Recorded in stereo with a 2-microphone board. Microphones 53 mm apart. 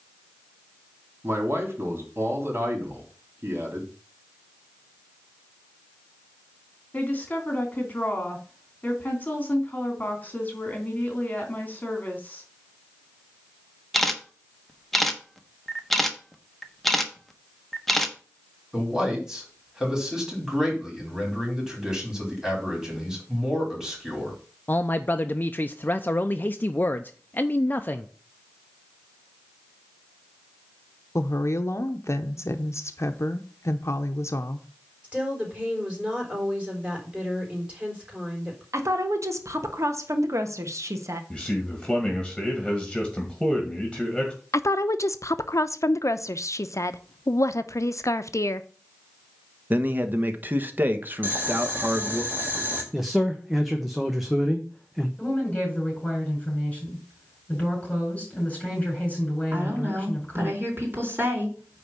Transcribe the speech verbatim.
My wife knows all that I know, he added. They discovered I could draw. Their pencils and color boxes were immediately at my service. The whites have assisted greatly in rendering the traditions of the Aborigines more obscure. All my brother Dimitri's threats are only hasty words, and mean nothing. Well, hurry along, then, said Missus Pepper, and Polly was off. Still, the pain was not always of that bitter, intense kind that... I thought I would just pop across from the grocer's, she said. You see, the Fleming estate has just employed me to ex... I thought I would just pop across from the grocer's, she said. What a pretty scarf, dear. Then he had to make two steaks from stout, hard wood. Yes, sir, answered the soldier saluting. And the woman gave the required information. The door closed, and the stranger hastened away in the direction of... I don't know, but I hear people say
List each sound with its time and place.
1.2 s a man speaking: 50° right (ahead or behind), 3.5 m
6.9 s a woman speaking: 30° left (ahead or behind), 3 m
13.9 s a camera shutter: 5° left (ahead or behind), 1.1 m
18.7 s a man speaking: 10° right (ahead or behind), 4 m
24.7 s a man speaking: 35° left (ahead or behind), 0.5 m
31.1 s a woman speaking: 60° left (ahead or behind), 0.7 m
35.0 s a woman speaking: 25° right (ahead or behind), 4 m
38.7 s a woman speaking: 70° right (ahead or behind), 1.3 m
41.3 s a man speaking: 5° left (ahead or behind), 1.9 m
44.5 s a woman speaking: 75° left (ahead or behind), 0.7 m
49.7 s a man speaking: 35° right (ahead or behind), 1.2 m
51.2 s boiling: 40° right (ahead or behind), 1.8 m
52.9 s a man speaking: 5° right (ahead or behind), 1.0 m
55.2 s a woman speaking: 25° left (ahead or behind), 5 m
59.5 s a woman speaking: 45° right (ahead or behind), 4 m